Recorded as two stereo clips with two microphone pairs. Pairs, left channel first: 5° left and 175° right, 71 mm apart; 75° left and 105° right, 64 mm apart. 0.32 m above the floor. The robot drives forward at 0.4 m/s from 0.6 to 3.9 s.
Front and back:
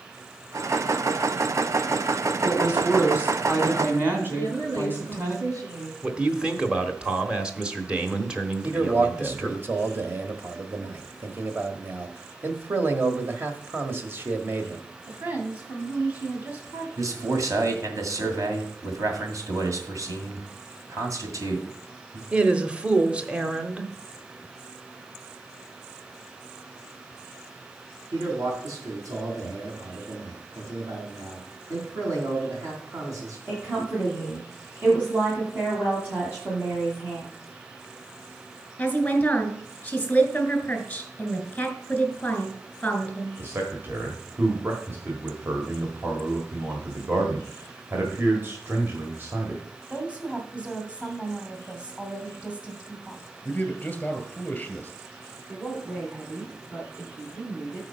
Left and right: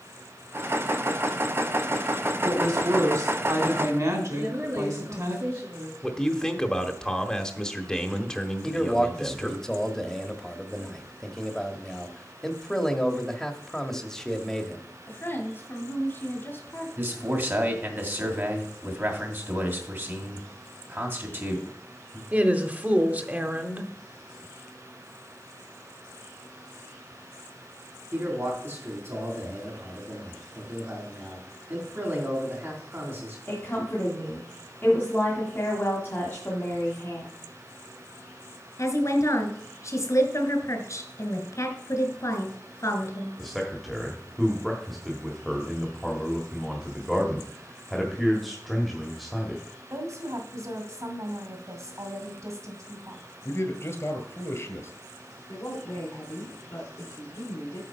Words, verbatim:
What was worse, I did my magic twice a time. What do you think about it, Tom? Asked Mister Damon, turning to the young inventor. Peter walked the streets all day and a part of the night, thinking about it now, and thrilling over the half-promises she had made him. The friends from whom she had just parted. This foresight and this survey, with reference to what is foreseen, constitute... It is a fool's errand. Peter walked the streets all day and a part of the night, thinking about it now, and thrilling over the half-promises. It comforted me. It was like a farewell touch from Mary's hand. As he went on, she slid from her perch, and with cat-footed quiet, followed him. The secretary, who breakfasted with her in the parlor looking onto the garden, had appeared strangely excited. Those who have preserved some memory of this already distant in thought. We did it just out of foolishness. We won't marry, but if you do need it,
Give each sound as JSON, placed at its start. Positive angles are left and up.
{"t": 2.4, "sound": "a woman speaking", "azimuth_deg": -105, "distance_m": 2.5}
{"t": 4.3, "sound": "a woman speaking", "azimuth_deg": -135, "distance_m": 4.5}
{"t": 6.0, "sound": "a man speaking", "azimuth_deg": 135, "distance_m": 1.1}
{"t": 8.6, "sound": "a man speaking", "azimuth_deg": 150, "distance_m": 1.2}
{"t": 15.1, "sound": "a woman speaking", "azimuth_deg": 125, "distance_m": 2.5}
{"t": 17.0, "sound": "a man speaking", "azimuth_deg": -150, "distance_m": 2.0}
{"t": 22.3, "sound": "a woman speaking", "azimuth_deg": -130, "distance_m": 0.9}
{"t": 28.1, "sound": "a man speaking", "azimuth_deg": -145, "distance_m": 3.5}
{"t": 33.5, "sound": "a woman speaking", "azimuth_deg": 125, "distance_m": 2.5}
{"t": 38.8, "sound": "a woman speaking", "azimuth_deg": 75, "distance_m": 2.5}
{"t": 43.4, "sound": "a man speaking", "azimuth_deg": 165, "distance_m": 1.5}
{"t": 49.9, "sound": "a woman speaking", "azimuth_deg": -100, "distance_m": 2.0}
{"t": 53.5, "sound": "a man speaking", "azimuth_deg": 65, "distance_m": 2.0}
{"t": 55.5, "sound": "a woman speaking", "azimuth_deg": 110, "distance_m": 2.5}